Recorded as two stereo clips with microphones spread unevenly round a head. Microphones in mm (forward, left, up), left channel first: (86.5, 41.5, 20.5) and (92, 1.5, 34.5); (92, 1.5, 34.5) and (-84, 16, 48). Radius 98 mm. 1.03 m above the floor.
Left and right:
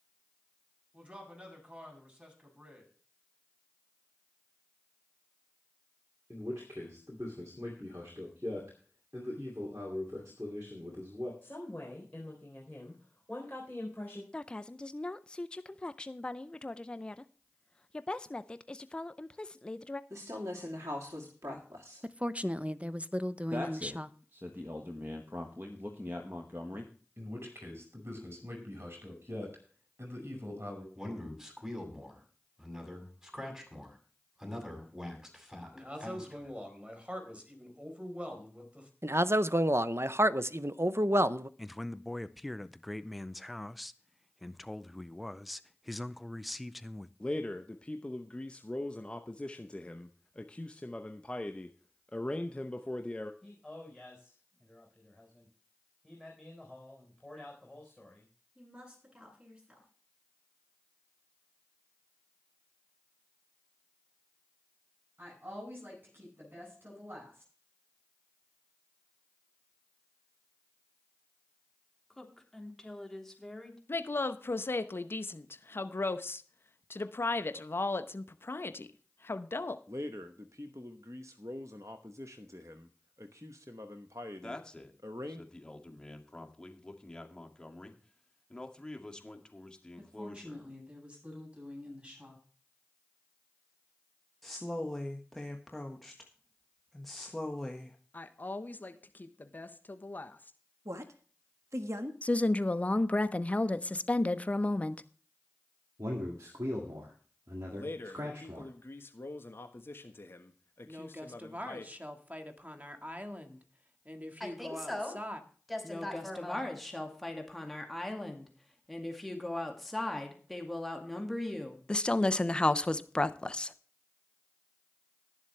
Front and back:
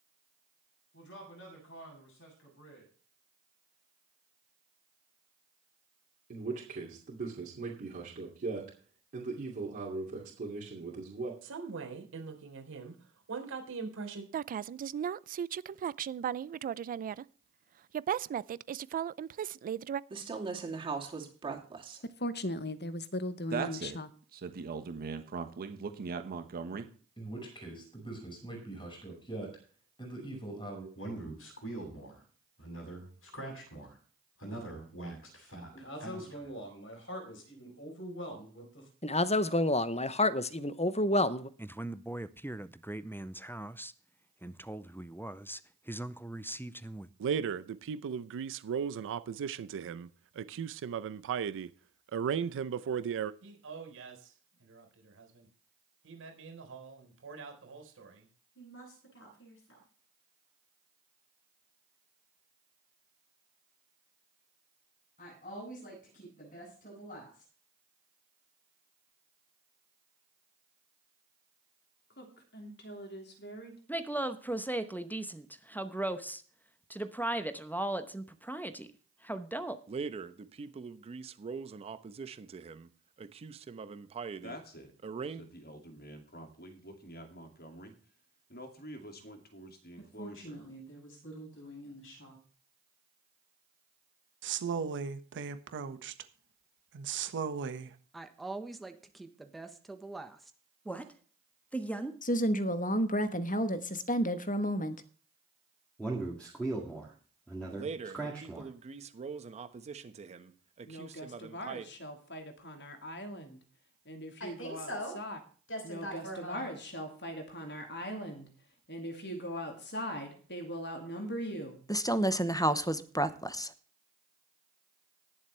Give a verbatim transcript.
We'll drop another car on the Reseska Bridge. In which case, the business might be hushed up yet, and the evil hour of explanation with his what. Some way, in looking at him, one got the impression... Sarcasm does not suit your complexion, Bunny, retorted Henrietta. Your best method is to follow implicitly the direct... The stillness in the house was breathless. But fortunately, there was little doing That's in the it, shop. Said the elder man promptly, looking at Montgomery. In which case, the business might be hushed up yet, and the evil hour... One group squealed more, another scratched more, another waxed fat. And as I was going along, my heart was even overwhelmed with the... And as I was going along, my heart was even overwhelmed with... And when the boy appeared at the great man's house and told who he was, his uncle received him with... Later, the people of Greece rose in opposition to him, accused him of impiety, arraigned him before the air... He, oh, yes, interrupted her husband. He met me in the hall and poured out the whole story. You must look out for yourself. I always like to keep the best till the last. Cook until it is very... Make love prosaically decent. How gross. To deprive it of all its impropriety. How dull. Later, the people of Greece rose in opposition to him, accused him of impiety. That's it, Arraign- said the elder man promptly, looking at Montgomery, and all three of us went towards the enclosure. Fortunately, there was little doing in the shop. Slowly, they approached, and slowly... I always like to keep the best till the last. What? The young... Susan drew a long breath and held it suspended for a moment. One group squealed more, another Later, scratched more. Later, the people of Greece rose in opposition to him, accused no him of impiety. No guest of ours shall fight upon our island, and if you I go think outside... So. No guest of ours shall fight upon our island, and if you go outside, they will outnumber you. The stillness in the house was breathless.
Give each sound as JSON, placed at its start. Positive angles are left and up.
{"t": 0.9, "sound": "a man speaking", "azimuth_deg": -25, "distance_m": 9.0}
{"t": 6.3, "sound": "a man speaking", "azimuth_deg": -140, "distance_m": 2.5}
{"t": 11.4, "sound": "a woman speaking", "azimuth_deg": 170, "distance_m": 3.5}
{"t": 14.3, "sound": "a woman speaking", "azimuth_deg": 145, "distance_m": 0.5}
{"t": 20.1, "sound": "a woman speaking", "azimuth_deg": -120, "distance_m": 3.0}
{"t": 22.0, "sound": "a woman speaking", "azimuth_deg": -15, "distance_m": 0.9}
{"t": 23.5, "sound": "a man speaking", "azimuth_deg": -150, "distance_m": 1.3}
{"t": 27.2, "sound": "a man speaking", "azimuth_deg": -70, "distance_m": 5.5}
{"t": 30.9, "sound": "a man speaking", "azimuth_deg": -10, "distance_m": 7.0}
{"t": 35.7, "sound": "a man speaking", "azimuth_deg": -25, "distance_m": 4.5}
{"t": 39.0, "sound": "a man speaking", "azimuth_deg": -55, "distance_m": 0.7}
{"t": 41.6, "sound": "a man speaking", "azimuth_deg": 45, "distance_m": 0.6}
{"t": 47.2, "sound": "a man speaking", "azimuth_deg": 170, "distance_m": 0.6}
{"t": 53.4, "sound": "a man speaking", "azimuth_deg": -170, "distance_m": 4.0}
{"t": 58.5, "sound": "a woman speaking", "azimuth_deg": -25, "distance_m": 10.0}
{"t": 65.2, "sound": "a woman speaking", "azimuth_deg": -55, "distance_m": 10.0}
{"t": 72.1, "sound": "a woman speaking", "azimuth_deg": 15, "distance_m": 3.5}
{"t": 73.9, "sound": "a woman speaking", "azimuth_deg": 75, "distance_m": 0.9}
{"t": 79.9, "sound": "a man speaking", "azimuth_deg": -125, "distance_m": 0.8}
{"t": 84.4, "sound": "a man speaking", "azimuth_deg": 25, "distance_m": 2.5}
{"t": 90.0, "sound": "a woman speaking", "azimuth_deg": -20, "distance_m": 9.5}
{"t": 94.4, "sound": "a woman speaking", "azimuth_deg": 180, "distance_m": 1.4}
{"t": 98.1, "sound": "a woman speaking", "azimuth_deg": 80, "distance_m": 1.2}
{"t": 100.8, "sound": "a woman speaking", "azimuth_deg": -90, "distance_m": 1.4}
{"t": 102.2, "sound": "a woman speaking", "azimuth_deg": 40, "distance_m": 1.1}
{"t": 106.0, "sound": "a man speaking", "azimuth_deg": -90, "distance_m": 2.0}
{"t": 107.8, "sound": "a man speaking", "azimuth_deg": 120, "distance_m": 1.4}
{"t": 110.8, "sound": "a woman speaking", "azimuth_deg": -30, "distance_m": 1.8}
{"t": 114.4, "sound": "a woman speaking", "azimuth_deg": 5, "distance_m": 5.5}
{"t": 115.8, "sound": "a woman speaking", "azimuth_deg": 10, "distance_m": 2.0}
{"t": 121.9, "sound": "a woman speaking", "azimuth_deg": 55, "distance_m": 1.0}